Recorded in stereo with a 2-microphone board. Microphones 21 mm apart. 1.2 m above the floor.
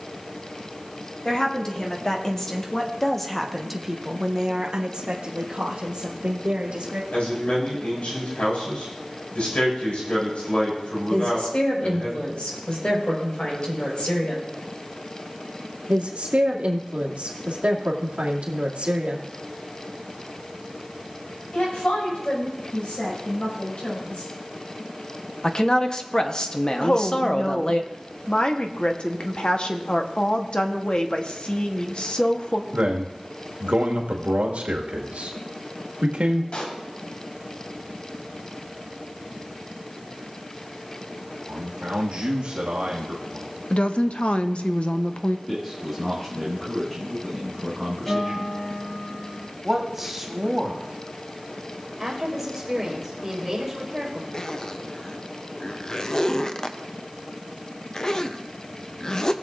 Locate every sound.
1.2 s a woman speaking: 30° left (ahead or behind), 1.9 m; by 7.0 s 75° right (ahead or behind), 1.7 m
7.1 s a man speaking: 85° left, 6 m
11.1 s a woman speaking: 55° left (ahead or behind), 4 m
15.9 s a woman speaking: 80° right, 2.5 m
21.5 s a woman speaking: 85° left, 5.5 m
25.4 s a man speaking: 30° left (ahead or behind), 0.9 m
26.8 s a woman speaking: 45° left (ahead or behind), 0.9 m
32.7 s a man speaking: 75° right (ahead or behind), 1.7 m
36.5 s a pop: 55° left (ahead or behind), 1.7 m
41.5 s a man speaking: 70° right (ahead or behind), 1.8 m
43.7 s a woman speaking: 60° left (ahead or behind), 0.7 m
45.5 s a man speaking: 5° left (ahead or behind), 1.7 m
48.1 s a piano: 50° left (ahead or behind), 5.5 m
49.6 s a man speaking: 5° right (ahead or behind), 1.6 m
52.0 s a woman speaking: 15° right (ahead or behind), 4.5 m
54.3 s a zipper: 30° left (ahead or behind), 0.5 m